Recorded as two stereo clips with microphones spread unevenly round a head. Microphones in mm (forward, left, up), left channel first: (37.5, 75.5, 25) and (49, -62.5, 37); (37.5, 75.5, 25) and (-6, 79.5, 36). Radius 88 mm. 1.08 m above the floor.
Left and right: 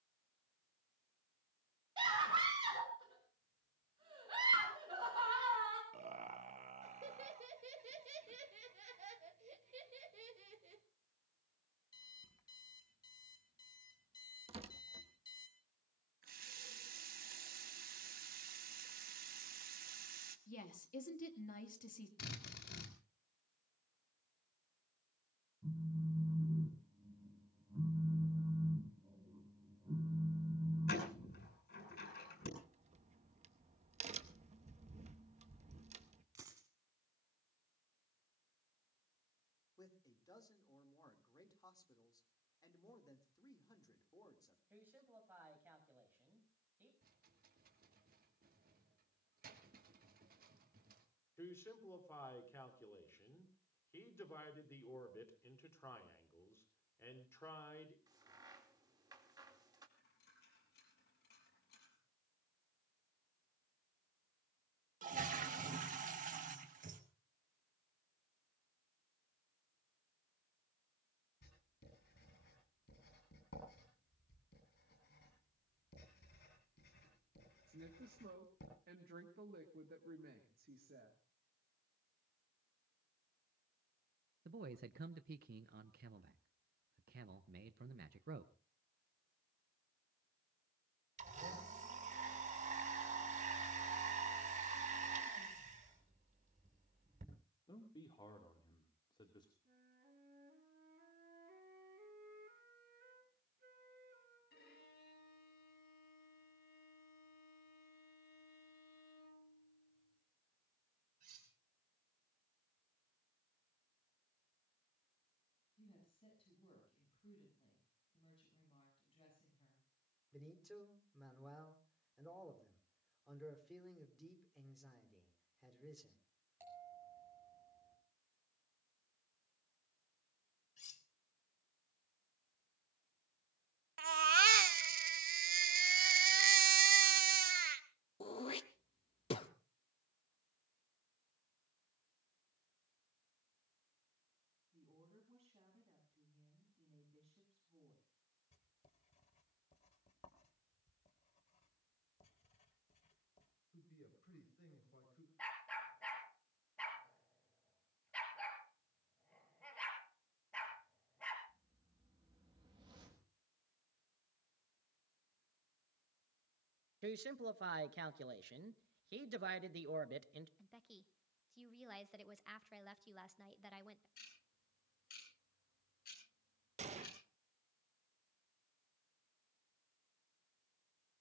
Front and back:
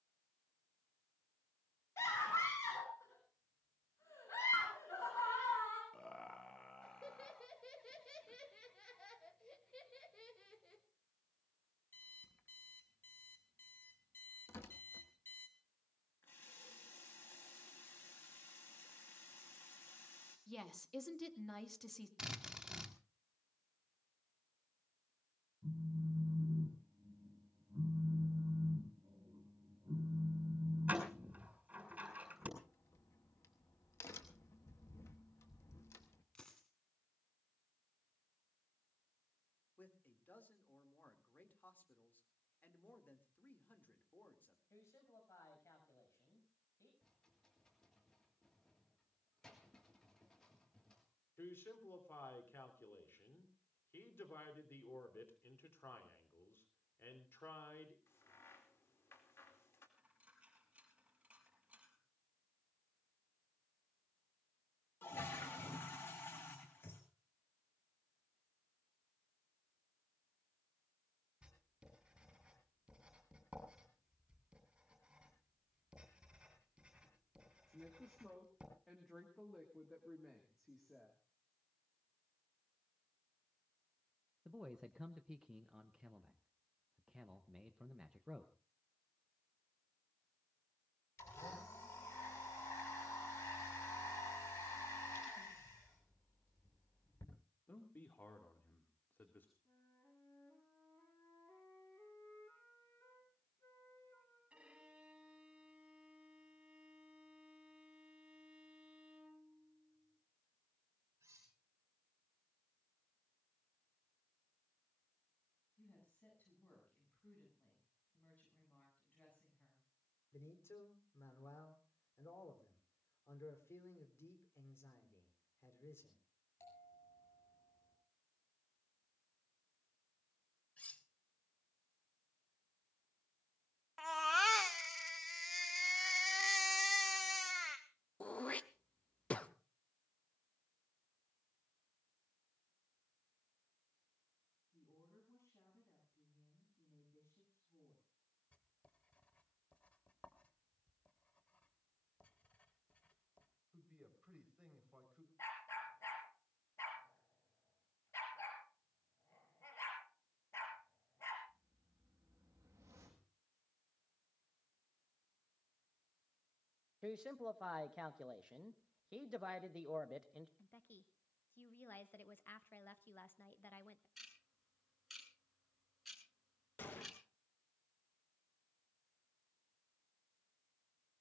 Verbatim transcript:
Yes, isn't it nice to see... With a dozen or more great hospitals and more than three hundred boards of To simplify calculation, he To simplify calculation, he divided the orbit into triangles and tried Sniff the smoke and drink the liquid that remains, he said. The boys had come to Peking on Camelback, a camel made from the magic rope. Don't be hard on him, said Bis. You have set to work imprudently, the merchant remarked, addressing her. Benito, Manuel, and all of them, under a feeling of deep anxiety, had risen. The order was shouted up to him in a bishop's voice. It would be a pretty thing if I could... To simplify calculation, he divided the orbit into... Becky, do you realize that it was after I left you last night that I went...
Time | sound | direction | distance
2.0 | a scream | 30° right | 8.5 m
5.9 | laughter | 60° right | 0.9 m
11.9 | an alarm clock | 35° left | 3.5 m
14.5 | tearing paper | 40° right | 1.6 m
16.2 | a running tap | 70° right | 1.2 m
20.5 | a woman speaking | 75° left | 2 m
22.2 | a drill | 100° left | 2.0 m
25.6 | a phone buzzing | 160° right | 4.5 m
30.9 | a door slam | 120° left | 6 m
32.6 | a crack | 45° right | 1.0 m
36.4 | a dropped coin | 100° right | 1.0 m
39.8 | a man speaking | 35° left | 2.5 m
44.7 | a man speaking | 10° right | 7 m
47.0 | a rattle | 80° right | 1.8 m
51.4 | a man speaking | 25° left | 3.5 m
58.1 | a crack | 20° right | 2.5 m
60.0 | a dropped coin | 115° left | 5 m
65.0 | a toilet flushing | 60° right | 1.7 m
71.4 | writing | 110° left | 8.5 m
77.7 | a woman speaking | 95° right | 1.7 m
84.5 | a man speaking | 100° right | 0.7 m
91.2 | a blender | 50° right | 6 m
97.7 | a man speaking | 35° left | 2 m
99.7 | a flute | 75° right | 4.5 m
104.5 | a violin | 110° left | 7.5 m
111.2 | cutlery clinking | 130° right | 4.5 m
115.8 | a woman speaking | 45° left | 7.5 m
120.3 | a man speaking | 5° left | 3.5 m
126.6 | a bell | 10° right | 7.5 m
130.8 | cutlery clinking | 55° left | 0.9 m
134.0 | a baby crying | 105° right | 0.6 m
138.2 | throat clearing | 60° left | 0.7 m
144.7 | a woman speaking | 30° right | 9 m
148.5 | writing | 55° left | 1.4 m
153.7 | a man speaking | 110° left | 4.5 m
155.4 | a dog barking | 10° left | 4.5 m
161.5 | a whoosh | 150° right | 1.7 m
167.0 | a man speaking | 105° right | 0.7 m
170.6 | a woman speaking | 5° left | 1.1 m
174.2 | ticking | 85° left | 9 m
176.8 | a gunshot | 45° right | 1.0 m